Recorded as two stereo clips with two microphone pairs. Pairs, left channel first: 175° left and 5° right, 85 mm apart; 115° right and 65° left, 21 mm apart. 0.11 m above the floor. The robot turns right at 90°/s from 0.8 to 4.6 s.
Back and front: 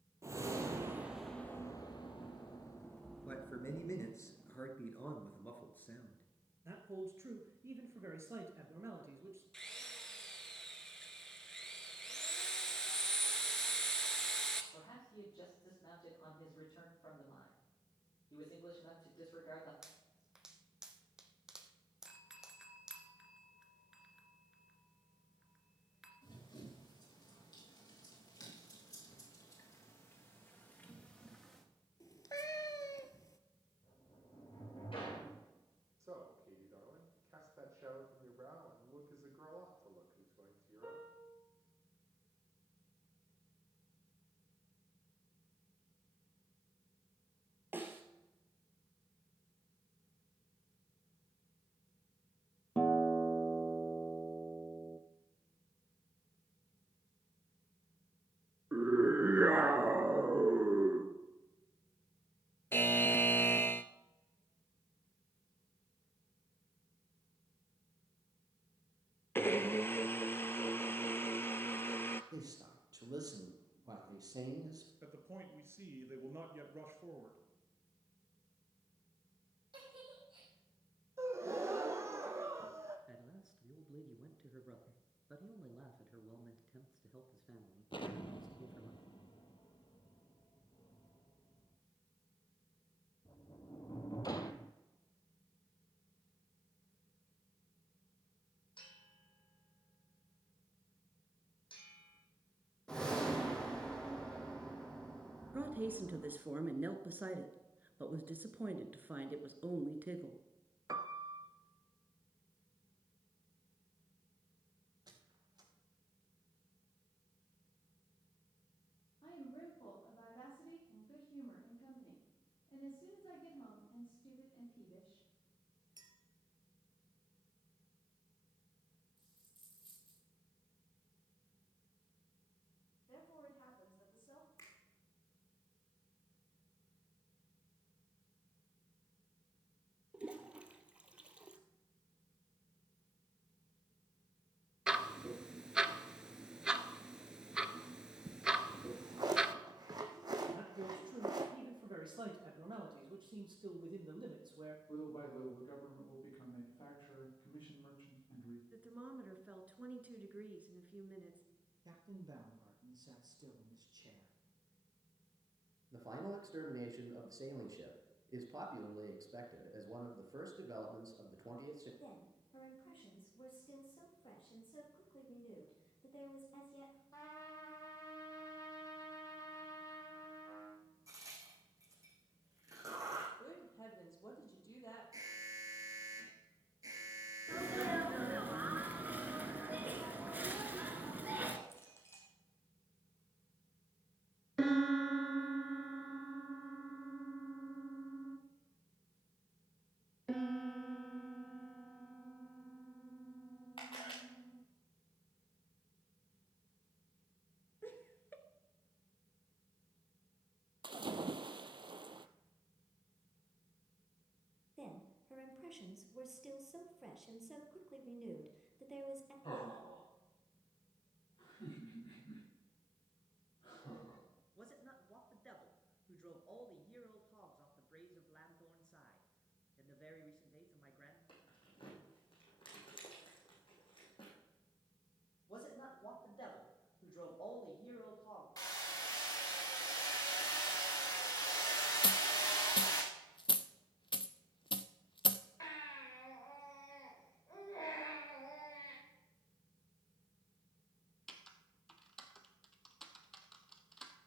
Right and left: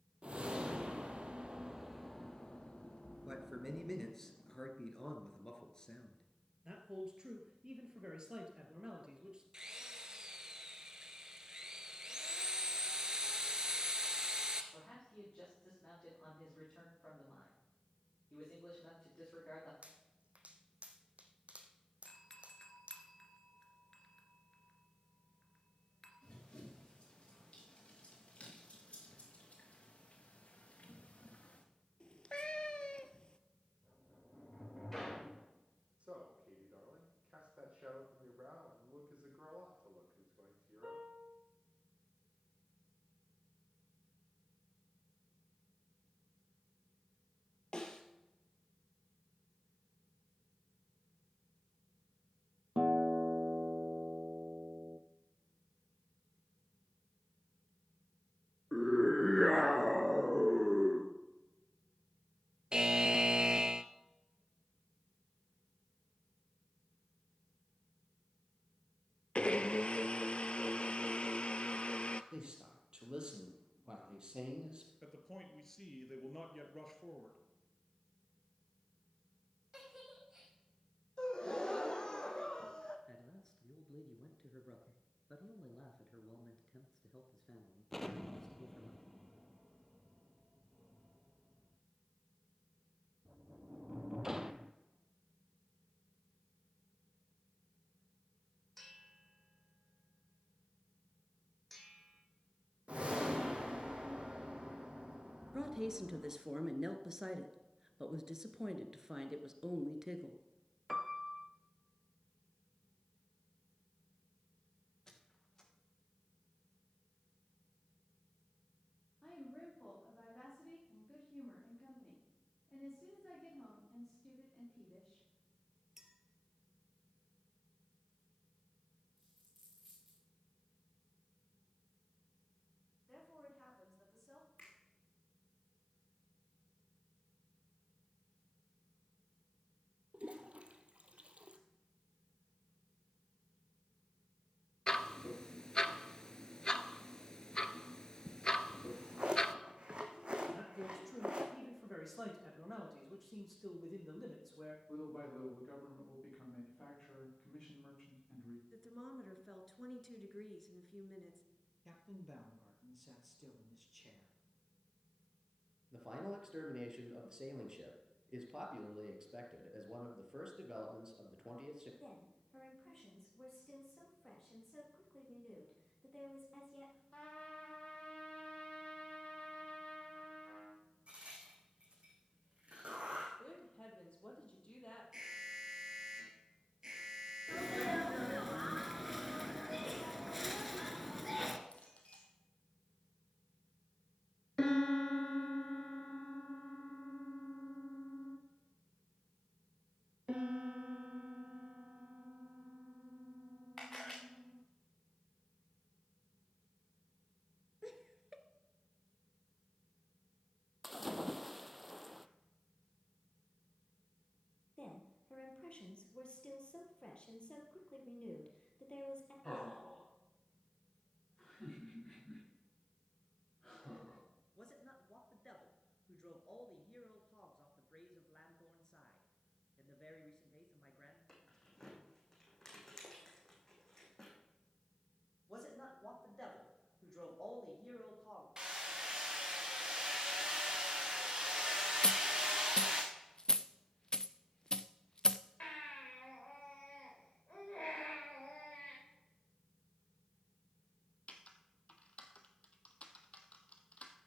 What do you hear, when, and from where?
0.2 s a whoosh: 45° left, 1.7 m; by 4.1 s 15° right, 1.7 m
3.2 s a man speaking: 105° left, 2 m; by 6.3 s 135° right, 2 m
6.7 s a man speaking: 35° left, 1.6 m
9.5 s a drill: 95° left, 1.2 m
14.7 s a man speaking: 150° right, 7 m
19.8 s a pop: 75° left, 1.3 m
22.1 s a doorbell: 85° right, 1.8 m
26.2 s running footsteps: 155° right, 8 m; by 31.7 s 100° right, 3 m
32.0 s a cat meowing: 145° right, 0.8 m
33.8 s a sliding door: 170° left, 8.5 m
36.0 s a man speaking: 45° left, 4.5 m
40.8 s a piano: 60° left, 3.5 m
47.7 s a snare drum: 65° right, 1.7 m
52.8 s a guitar: 100° left, 1.2 m
58.7 s a scream: 40° right, 1.2 m
62.7 s a buzzer: 115° left, 0.5 m
69.3 s a blender: 125° right, 0.6 m
72.3 s a man speaking: 30° left, 2.5 m
75.0 s a man speaking: 45° right, 2 m
79.7 s a giggle: 5° left, 5 m
81.2 s a gasp: 65° right, 1.3 m
83.1 s a man speaking: 85° right, 1.3 m
87.9 s an explosion: 170° left, 0.9 m
93.2 s a sliding door: 135° left, 0.8 m
98.8 s a bell: 165° left, 3 m
102.9 s a whoosh: 90° left, 2.5 m
105.5 s a woman speaking: 35° left, 1.2 m
110.9 s a piano: 25° right, 0.9 m
115.1 s a squeak: 45° right, 3 m
119.2 s a woman speaking: 165° left, 6.5 m
126.0 s a clink: straight ahead, 1.7 m
129.2 s a dropped coin: 150° left, 5.5 m
133.1 s a woman speaking: 165° left, 7 m
134.6 s a finger snap: 140° right, 5.5 m
140.1 s a toilet flushing: 70° left, 1.1 m
144.9 s ticking: 85° right, 0.7 m
148.7 s a drawer: 30° left, 1.6 m
150.5 s a man speaking: 30° right, 4 m
154.9 s a man speaking: 175° right, 7 m
158.7 s a woman speaking: 40° right, 1.6 m
161.8 s a man speaking: 20° right, 2 m
165.9 s a man speaking: 20° left, 2.5 m
172.0 s a woman speaking: 170° left, 7 m
177.1 s a trumpet: 140° right, 2.5 m
181.1 s a crack: 45° left, 4 m
183.4 s a woman speaking: 140° right, 3.5 m
185.1 s an alarm: 15° left, 3 m
187.5 s a sneeze: 15° right, 1.5 m
191.7 s a clink: 125° right, 2.5 m
194.6 s a piano: 100° right, 1.4 m
200.3 s a piano: 90° left, 0.6 m
203.8 s a camera shutter: straight behind, 3.5 m
207.8 s laughter: 135° left, 1.1 m
210.8 s a splash: 20° right, 0.6 m
214.8 s a woman speaking: 90° right, 3 m
219.4 s laughter: 170° right, 8 m
224.6 s a man speaking: 115° right, 1.6 m
231.3 s keys jangling: straight behind, 3.5 m
235.5 s a man speaking: straight behind, 5 m
238.6 s hammering: 130° left, 2.5 m
242.0 s a dropped coin: 170° right, 0.6 m
245.6 s a baby crying: 140° right, 6.5 m
251.3 s typing on a keyboard: 105° right, 1.5 m